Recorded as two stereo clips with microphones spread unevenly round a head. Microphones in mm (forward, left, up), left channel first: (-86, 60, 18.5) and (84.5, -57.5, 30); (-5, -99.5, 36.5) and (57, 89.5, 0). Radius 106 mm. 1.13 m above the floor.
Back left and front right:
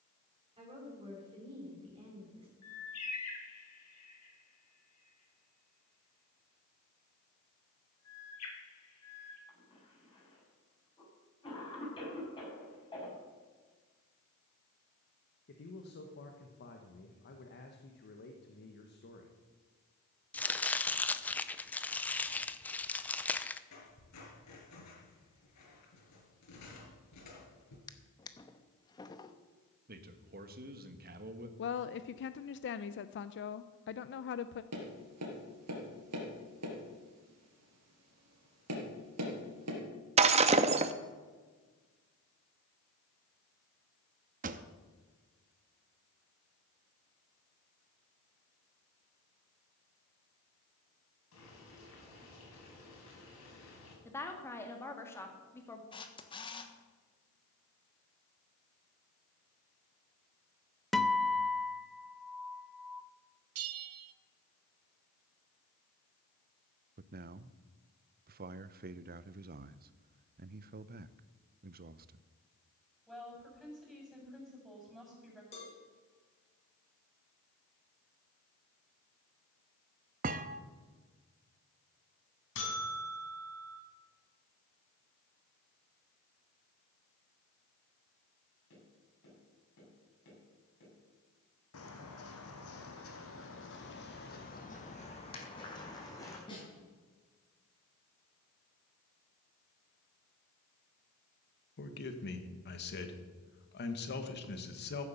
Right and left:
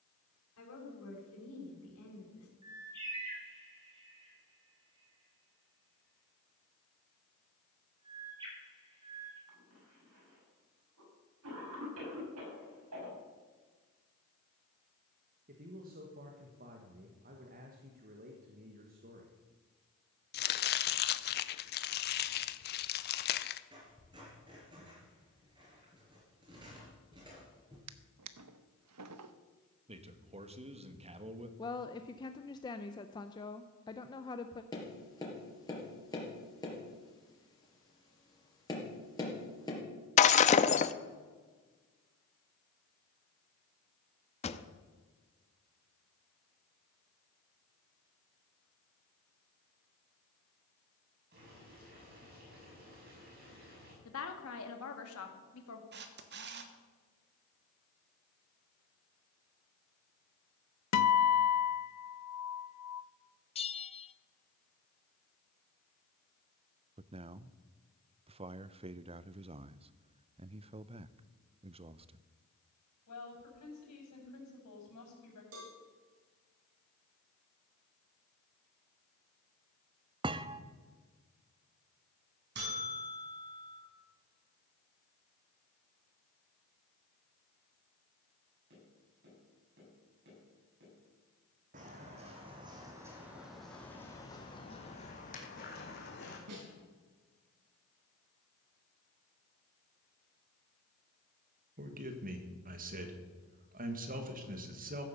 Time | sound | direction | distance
0.6 | a woman speaking | 100° right | 5 m
2.6 | a bird | 140° left | 3.5 m
9.5 | a cough | 75° left | 7 m
15.5 | a man speaking | 110° left | 1.4 m
20.3 | chopping | 140° right | 0.6 m
23.7 | a squeak | 145° left | 4 m
27.9 | a drawer | 70° left | 0.7 m
29.9 | a man speaking | 15° left | 1.3 m
31.6 | a woman speaking | straight behind | 0.5 m
34.7 | tapping | 40° right | 4 m
40.2 | breaking glass | 85° right | 0.6 m
44.4 | a pop | 70° right | 0.7 m
51.3 | boiling | 120° left | 6 m
54.0 | a woman speaking | 135° right | 2.0 m
55.9 | a camera shutter | 80° left | 1.3 m
60.9 | a guitar | 125° right | 0.6 m
63.5 | a bell | 45° right | 0.7 m
67.0 | a man speaking | 15° left | 0.5 m
73.1 | a woman speaking | 125° right | 6.5 m
75.5 | a cowbell | 85° left | 4.5 m
80.2 | a thud | straight ahead | 0.6 m
82.5 | a buzzer | 115° left | 5.5 m
88.7 | tapping | 110° left | 7.5 m
91.7 | footsteps | 130° left | 2.5 m
96.5 | a snare drum | 75° left | 5 m
101.8 | a man speaking | 115° left | 1.7 m